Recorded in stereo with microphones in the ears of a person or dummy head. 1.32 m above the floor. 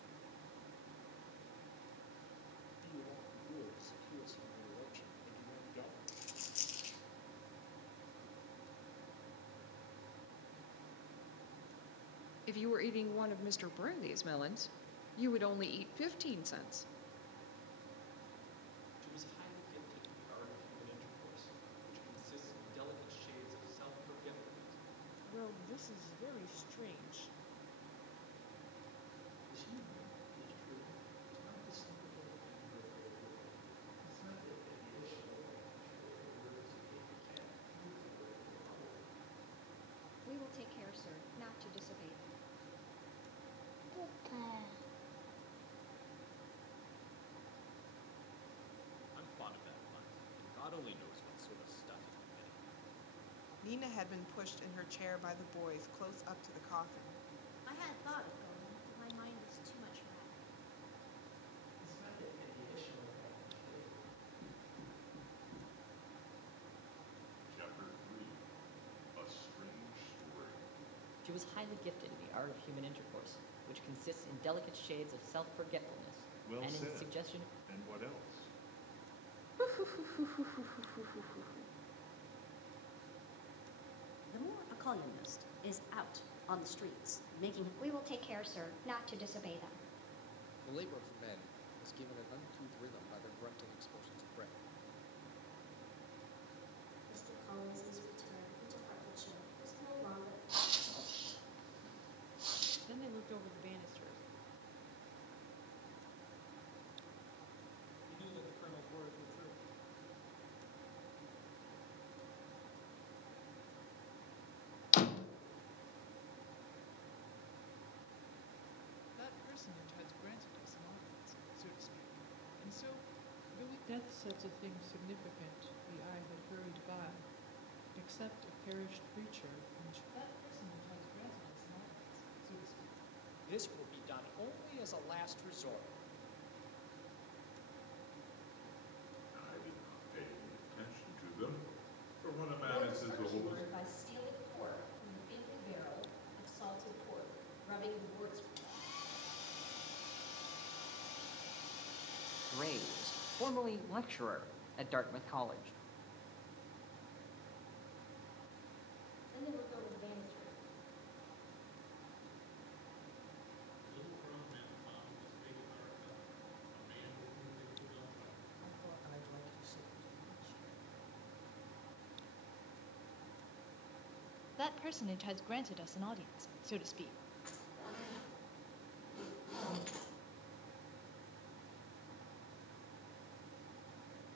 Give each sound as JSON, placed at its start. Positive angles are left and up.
{"t": 2.8, "sound": "a man speaking", "side_deg": 60, "distance_m": 1.5}
{"t": 6.1, "sound": "a dropped coin", "side_deg": 45, "distance_m": 1.1}
{"t": 12.5, "sound": "a woman speaking", "side_deg": 60, "distance_m": 0.6}
{"t": 19.0, "sound": "a man speaking", "side_deg": -75, "distance_m": 3.0}
{"t": 25.2, "sound": "a woman speaking", "side_deg": 45, "distance_m": 0.6}
{"t": 29.5, "sound": "a man speaking", "side_deg": -55, "distance_m": 3.0}
{"t": 34.0, "sound": "a man speaking", "side_deg": -85, "distance_m": 7.5}
{"t": 40.3, "sound": "a woman speaking", "side_deg": 0, "distance_m": 0.7}
{"t": 43.9, "sound": "a child speaking", "side_deg": -25, "distance_m": 0.6}
{"t": 49.1, "sound": "a man speaking", "side_deg": 20, "distance_m": 0.7}
{"t": 53.6, "sound": "a woman speaking", "side_deg": 75, "distance_m": 0.5}
{"t": 57.7, "sound": "a woman speaking", "side_deg": 75, "distance_m": 1.6}
{"t": 61.8, "sound": "a man speaking", "side_deg": -75, "distance_m": 7.0}
{"t": 64.0, "sound": "knocking", "side_deg": -85, "distance_m": 3.0}
{"t": 67.5, "sound": "a man speaking", "side_deg": -30, "distance_m": 2.5}
{"t": 71.2, "sound": "a man speaking", "side_deg": -40, "distance_m": 0.8}
{"t": 76.5, "sound": "a man speaking", "side_deg": -10, "distance_m": 1.1}
{"t": 79.6, "sound": "laughter", "side_deg": -10, "distance_m": 0.7}
{"t": 84.3, "sound": "a woman speaking", "side_deg": 70, "distance_m": 1.0}
{"t": 87.8, "sound": "a woman speaking", "side_deg": -5, "distance_m": 1.2}
{"t": 90.7, "sound": "a man speaking", "side_deg": 25, "distance_m": 0.7}
{"t": 97.1, "sound": "a woman speaking", "side_deg": -75, "distance_m": 3.5}
{"t": 100.5, "sound": "breathing", "side_deg": -35, "distance_m": 1.1}
{"t": 102.9, "sound": "a woman speaking", "side_deg": -45, "distance_m": 1.0}
{"t": 108.1, "sound": "a man speaking", "side_deg": 35, "distance_m": 1.8}
{"t": 114.9, "sound": "a door slam", "side_deg": 40, "distance_m": 0.5}
{"t": 119.2, "sound": "a woman speaking", "side_deg": 55, "distance_m": 1.0}
{"t": 123.9, "sound": "a woman speaking", "side_deg": -35, "distance_m": 0.5}
{"t": 130.1, "sound": "a woman speaking", "side_deg": 45, "distance_m": 7.0}
{"t": 133.5, "sound": "a man speaking", "side_deg": 50, "distance_m": 1.1}
{"t": 139.3, "sound": "a man speaking", "side_deg": 80, "distance_m": 4.0}
{"t": 142.6, "sound": "a woman speaking", "side_deg": 40, "distance_m": 7.0}
{"t": 148.6, "sound": "a hair dryer", "side_deg": 35, "distance_m": 2.0}
{"t": 152.5, "sound": "a man speaking", "side_deg": 5, "distance_m": 0.7}
{"t": 159.3, "sound": "a woman speaking", "side_deg": 30, "distance_m": 4.5}
{"t": 163.8, "sound": "a man speaking", "side_deg": -75, "distance_m": 8.0}
{"t": 168.6, "sound": "a man speaking", "side_deg": -75, "distance_m": 1.1}
{"t": 174.6, "sound": "a woman speaking", "side_deg": -5, "distance_m": 0.6}
{"t": 177.4, "sound": "a zipper", "side_deg": 10, "distance_m": 3.5}